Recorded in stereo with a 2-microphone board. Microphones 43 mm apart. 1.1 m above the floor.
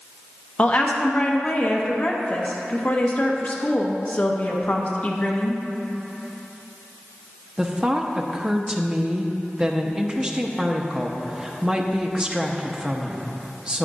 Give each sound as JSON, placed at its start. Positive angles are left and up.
{"t": 0.6, "sound": "a woman speaking", "side_deg": 40, "distance_m": 1.1}
{"t": 7.6, "sound": "a woman speaking", "side_deg": -25, "distance_m": 0.8}